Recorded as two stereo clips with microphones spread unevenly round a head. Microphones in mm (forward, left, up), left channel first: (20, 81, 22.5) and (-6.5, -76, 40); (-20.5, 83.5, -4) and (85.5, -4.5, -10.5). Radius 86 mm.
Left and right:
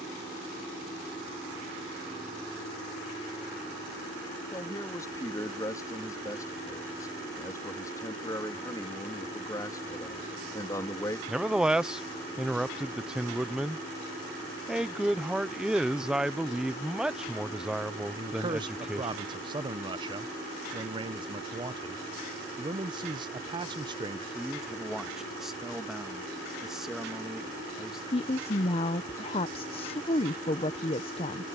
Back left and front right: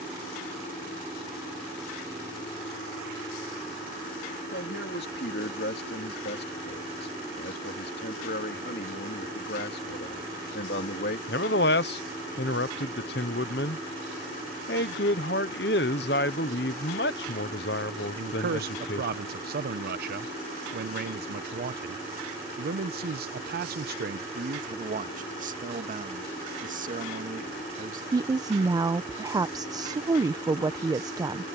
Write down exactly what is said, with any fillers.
And here was Peter dressed in his best clothes, as for his temporary honeymoon with the grass widow, and on the way... Nevertheless, interrupted the Tin Woodman, a good heart is, I believe, much more desirable than education. In a province of southern Russia, when rain is much wanted, the woman sees a passing strange ears would watch, spellbound, the ceremony of toasting. He is now perhaps sorry for what he has done.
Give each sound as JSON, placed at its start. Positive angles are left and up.
{"t": 4.5, "sound": "a man speaking", "azimuth_deg": 150}
{"t": 11.3, "sound": "a man speaking", "azimuth_deg": 175}
{"t": 18.2, "sound": "a man speaking", "azimuth_deg": -40}
{"t": 24.4, "sound": "a man speaking", "azimuth_deg": -15}
{"t": 28.1, "sound": "a woman speaking", "azimuth_deg": 25}